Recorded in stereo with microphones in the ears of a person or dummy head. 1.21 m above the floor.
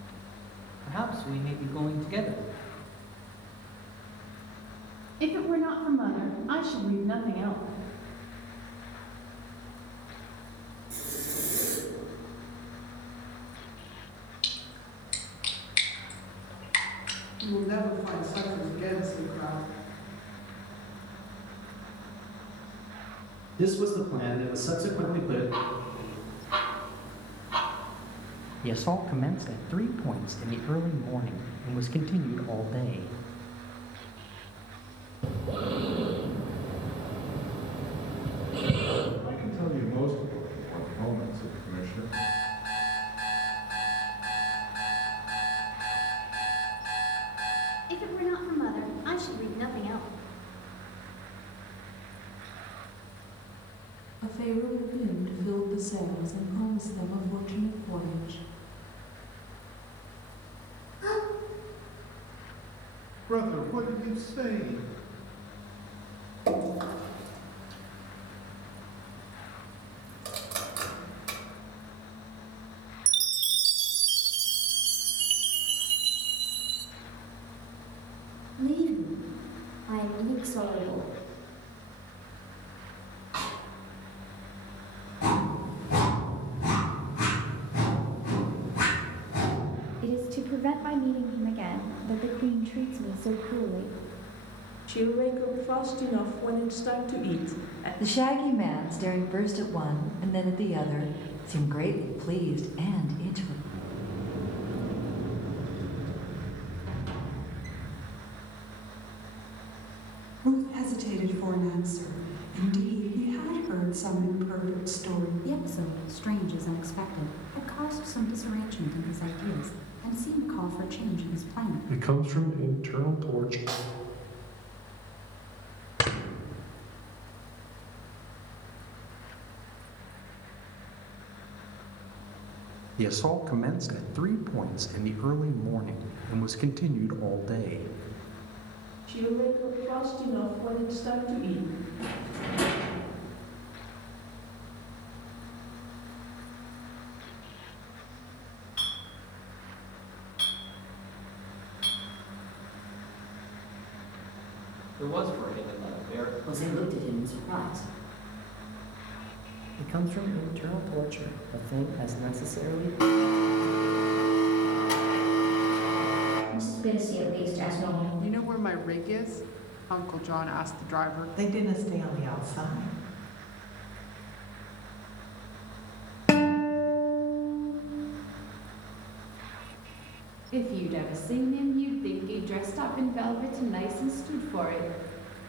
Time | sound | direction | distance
0.8 | a man speaking | 5° left (ahead or behind) | 1.1 m
5.2 | a woman speaking | 65° right (ahead or behind) | 1.1 m
10.9 | a zipper | 35° right (ahead or behind) | 1.9 m
14.4 | a splash | 35° left (ahead or behind) | 1.3 m
17.4 | a woman speaking | 40° left (ahead or behind) | 2 m
23.6 | a man speaking | 85° right | 3.5 m
25.5 | ticking | 10° right (ahead or behind) | 1.8 m
28.6 | a man speaking | 5° left (ahead or behind) | 0.5 m
35.2 | breathing | 30° right (ahead or behind) | 0.8 m
39.2 | a man speaking | 50° left (ahead or behind) | 3.5 m
42.1 | an alarm clock | 75° left (ahead or behind) | 2 m
47.9 | a woman speaking | 55° left (ahead or behind) | 1.0 m
54.2 | a woman speaking | 70° left (ahead or behind) | 1.6 m
61.0 | a gasp | 60° left (ahead or behind) | 1.4 m
63.3 | a man speaking | 35° right (ahead or behind) | 1.5 m
66.5 | dripping | 60° right (ahead or behind) | 1.6 m
73.1 | a chime | 65° right (ahead or behind) | 0.6 m
78.6 | a woman speaking | 75° right (ahead or behind) | 1.4 m
83.3 | a snare drum | 75° right (ahead or behind) | 3 m
85.2 | a whoosh | 60° left (ahead or behind) | 3.5 m
90.0 | a woman speaking | 35° right (ahead or behind) | 0.5 m
94.9 | a woman speaking | 55° left (ahead or behind) | 0.8 m
98.0 | a woman speaking | 10° left (ahead or behind) | 0.9 m
103.6 | a sliding door | 85° right | 1.9 m
110.4 | a woman speaking | 65° right (ahead or behind) | 2.5 m
115.4 | a woman speaking | 70° left (ahead or behind) | 1.0 m
121.9 | a man speaking | 80° right | 1.1 m
123.7 | a snare drum | 20° right (ahead or behind) | 0.7 m
126.0 | snoring | 15° left (ahead or behind) | 0.9 m
133.0 | a man speaking | 85° right | 0.6 m
139.1 | a woman speaking | 80° right | 2 m
142.0 | a rattle | 10° left (ahead or behind) | 2.5 m
148.8 | a clink | 5° left (ahead or behind) | 3 m
155.0 | a man speaking | 15° right (ahead or behind) | 1.3 m
156.5 | a man speaking | 50° right (ahead or behind) | 2.5 m
159.8 | a man speaking | 45° right (ahead or behind) | 0.7 m
163.0 | a blender | 75° left (ahead or behind) | 0.9 m
166.5 | a woman speaking | 65° right (ahead or behind) | 1.4 m
168.2 | a woman speaking | 70° left (ahead or behind) | 0.5 m
171.4 | a woman speaking | 80° right | 2 m
176.3 | a guitar | 10° left (ahead or behind) | 0.6 m
180.5 | a woman speaking | 35° right (ahead or behind) | 1.4 m